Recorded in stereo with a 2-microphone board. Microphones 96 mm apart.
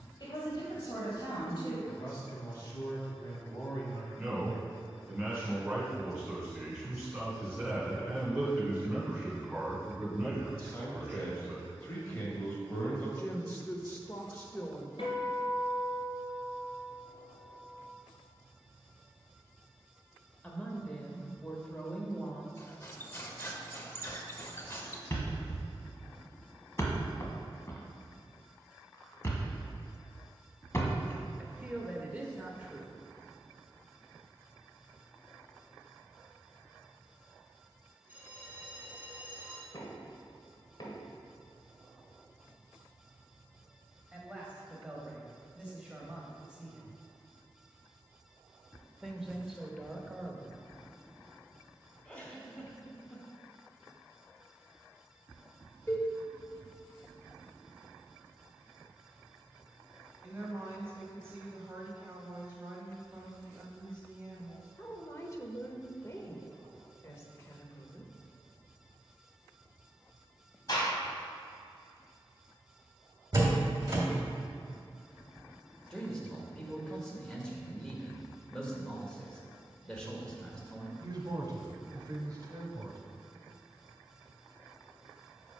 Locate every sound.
0.2 s a woman speaking: 55° left (ahead or behind), 2.5 m
1.9 s a man speaking: 35° left (ahead or behind), 2.5 m
4.2 s a man speaking: 20° right (ahead or behind), 1.5 m
10.6 s a man speaking: 20° left (ahead or behind), 2.5 m
13.2 s a woman speaking: 20° left (ahead or behind), 0.8 m
15.0 s a guitar: 75° left (ahead or behind), 1.9 m
20.4 s a woman speaking: 10° left (ahead or behind), 1.2 m
22.6 s cutlery clinking: 25° left (ahead or behind), 0.7 m
25.1 s a thud: 30° left (ahead or behind), 1.3 m
31.4 s a man speaking: 15° right (ahead or behind), 0.8 m
38.1 s a bell: 20° right (ahead or behind), 1.1 m
39.7 s knocking: 50° left (ahead or behind), 1.2 m
44.1 s a man speaking: 10° right (ahead or behind), 1.5 m
49.0 s a man speaking: 5° right (ahead or behind), 0.8 m
52.0 s a giggle: 15° left (ahead or behind), 1.3 m
55.9 s a cowbell: 25° left (ahead or behind), 1.2 m
60.2 s a woman speaking: 30° right (ahead or behind), 1.6 m
64.8 s a woman speaking: 30° left (ahead or behind), 0.9 m
70.7 s a gunshot: 50° left (ahead or behind), 1.7 m
73.3 s a door slam: 35° right (ahead or behind), 1.4 m
75.9 s a man speaking: 10° left (ahead or behind), 1.3 m
81.0 s a man speaking: 45° right (ahead or behind), 1.1 m